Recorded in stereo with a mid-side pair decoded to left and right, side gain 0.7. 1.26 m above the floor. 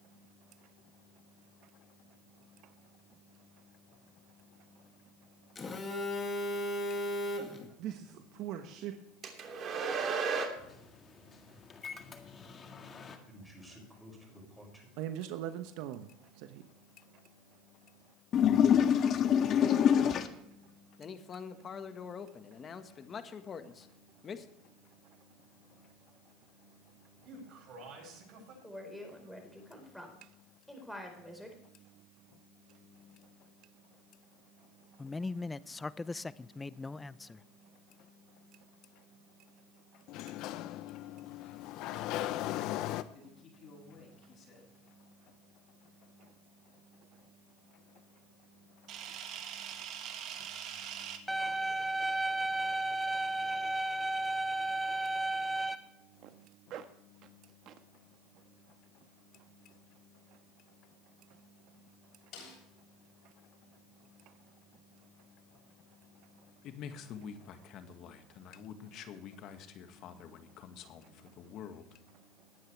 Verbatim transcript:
This is a poor ship. Didn't you sit close to the porch? I am just eleven stone, said he. Then he flung the parlor door open and announced with much importance, Miss... You cry, sycophant? Who are you and where did you come from? Inquired the wizard. For many minutes, Sarka the Second made no answer. Did he keep you awake, he said. It makes them weep by candlelight, and I wouldn't show weak eyes to your father when he comes home for the world.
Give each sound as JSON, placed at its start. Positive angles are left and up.
{"t": 5.5, "sound": "a phone buzzing", "azimuth_deg": 25, "distance_m": 2.5}
{"t": 7.8, "sound": "a man speaking", "azimuth_deg": -55, "distance_m": 1.3}
{"t": 9.2, "sound": "a hair dryer", "azimuth_deg": -35, "distance_m": 3.0}
{"t": 10.6, "sound": "a microwave", "azimuth_deg": 30, "distance_m": 1.8}
{"t": 13.3, "sound": "a man speaking", "azimuth_deg": -5, "distance_m": 7.0}
{"t": 15.0, "sound": "a man speaking", "azimuth_deg": -70, "distance_m": 1.0}
{"t": 18.3, "sound": "a splash", "azimuth_deg": 45, "distance_m": 1.3}
{"t": 21.0, "sound": "a man speaking", "azimuth_deg": 35, "distance_m": 1.5}
{"t": 27.2, "sound": "a man speaking", "azimuth_deg": -45, "distance_m": 8.5}
{"t": 28.6, "sound": "a woman speaking", "azimuth_deg": 0, "distance_m": 4.5}
{"t": 35.0, "sound": "a man speaking", "azimuth_deg": 15, "distance_m": 0.5}
{"t": 40.1, "sound": "a sliding door", "azimuth_deg": 60, "distance_m": 0.8}
{"t": 43.1, "sound": "a man speaking", "azimuth_deg": 45, "distance_m": 7.5}
{"t": 48.9, "sound": "a camera shutter", "azimuth_deg": -50, "distance_m": 2.0}
{"t": 51.3, "sound": "a violin", "azimuth_deg": 0, "distance_m": 1.1}
{"t": 56.2, "sound": "a zipper", "azimuth_deg": -50, "distance_m": 1.4}
{"t": 62.3, "sound": "a snare drum", "azimuth_deg": 55, "distance_m": 8.5}
{"t": 66.6, "sound": "a man speaking", "azimuth_deg": 55, "distance_m": 1.8}